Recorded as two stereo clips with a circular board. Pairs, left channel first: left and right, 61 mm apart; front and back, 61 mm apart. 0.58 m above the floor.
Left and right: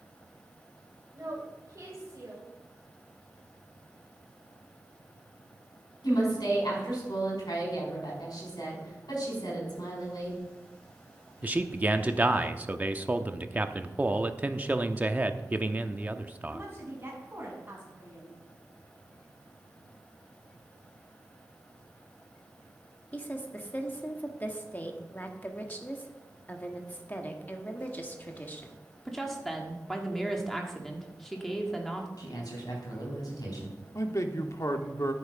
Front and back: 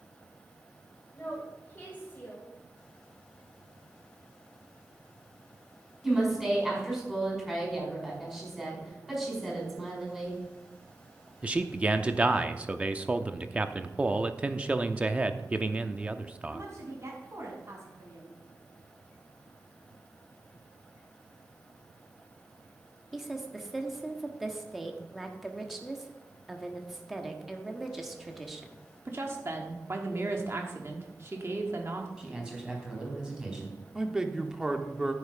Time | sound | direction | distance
1.1 | a woman speaking | 60° right | 3 m
6.0 | a woman speaking | 95° left | 5.5 m
11.4 | a man speaking | 125° right | 0.6 m
16.5 | a woman speaking | 145° right | 4 m
23.1 | a woman speaking | 95° left | 1.2 m
29.1 | a woman speaking | 175° left | 1.5 m
32.2 | a man speaking | 105° left | 4 m
34.0 | a man speaking | 100° left | 1.0 m